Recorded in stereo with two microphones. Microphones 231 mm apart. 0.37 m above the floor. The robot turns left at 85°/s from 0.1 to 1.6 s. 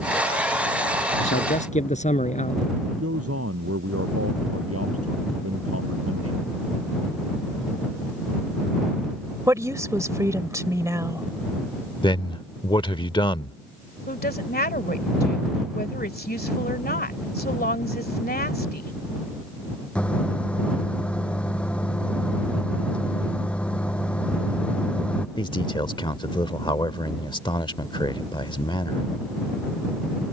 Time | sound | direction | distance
1.2 | a man speaking | 65° left | ?
2.9 | a man speaking | 85° right | ?
9.5 | a woman speaking | 15° right (ahead or behind) | ?
12.0 | a man speaking | 20° left (ahead or behind) | ?
14.1 | a woman speaking | 40° left (ahead or behind) | ?
19.9 | a microwave | 5° left (ahead or behind) | ?
25.4 | a man speaking | 20° left (ahead or behind) | ?